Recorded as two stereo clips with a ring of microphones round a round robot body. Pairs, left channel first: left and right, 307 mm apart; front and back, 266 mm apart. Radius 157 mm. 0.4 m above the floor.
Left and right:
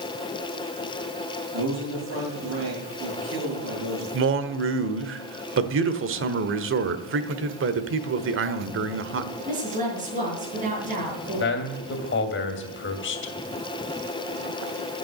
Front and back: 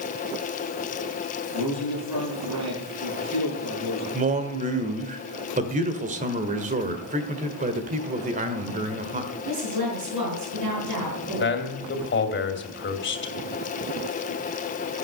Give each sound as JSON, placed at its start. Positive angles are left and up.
{"t": 1.5, "sound": "a man speaking", "azimuth_deg": -140, "distance_m": 8.0}
{"t": 4.1, "sound": "a man speaking", "azimuth_deg": -125, "distance_m": 1.2}
{"t": 9.4, "sound": "a woman speaking", "azimuth_deg": -155, "distance_m": 6.0}
{"t": 11.4, "sound": "a man speaking", "azimuth_deg": 40, "distance_m": 2.5}